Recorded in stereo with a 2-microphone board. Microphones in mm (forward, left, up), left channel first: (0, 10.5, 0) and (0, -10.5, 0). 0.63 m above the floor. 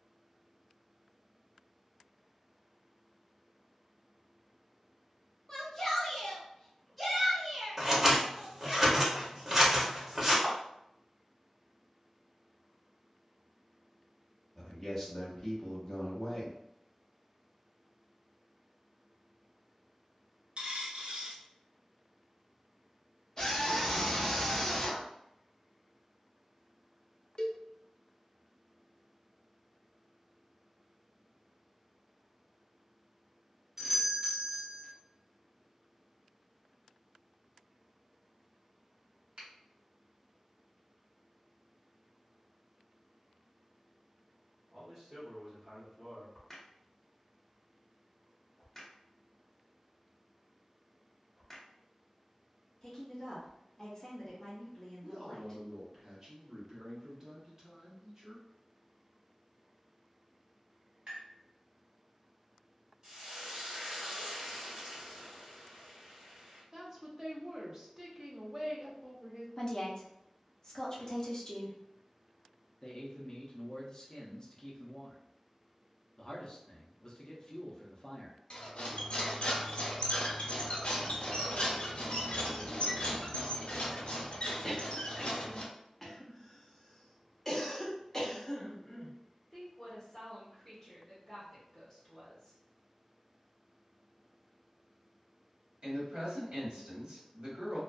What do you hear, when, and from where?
5.5 s a shout: 25° left (ahead or behind), 0.9 m; by 8.8 s 15° right (ahead or behind), 1.4 m
7.8 s scissors: 20° right (ahead or behind), 0.6 m
10.4 s a clap: 10° right (ahead or behind), 1.4 m
14.6 s a man speaking: 10° left (ahead or behind), 1.0 m
20.6 s a dropped coin: 50° right (ahead or behind), 0.8 m
23.4 s a scream: 15° left (ahead or behind), 1.2 m
27.4 s a cowbell: 40° left (ahead or behind), 0.5 m
33.8 s a doorbell: 30° right (ahead or behind), 1.6 m
39.4 s a finger snap: 70° right (ahead or behind), 1.6 m
44.7 s a man speaking: 15° right (ahead or behind), 0.8 m
46.4 s a crack: 10° left (ahead or behind), 0.6 m
52.8 s a woman speaking: 20° left (ahead or behind), 1.2 m
55.0 s a man speaking: 25° right (ahead or behind), 1.0 m
61.1 s tapping: 55° right (ahead or behind), 1.9 m
63.0 s frying: 40° right (ahead or behind), 1.2 m
66.7 s a woman speaking: 30° right (ahead or behind), 0.6 m
69.6 s a woman speaking: 25° left (ahead or behind), 0.6 m
72.8 s a man speaking: 30° left (ahead or behind), 0.6 m
78.5 s cutlery clinking: 65° left (ahead or behind), 0.7 m
84.6 s a cough: 10° left (ahead or behind), 0.8 m
89.5 s a woman speaking: 5° left (ahead or behind), 0.9 m
95.8 s a woman speaking: 60° right (ahead or behind), 1.5 m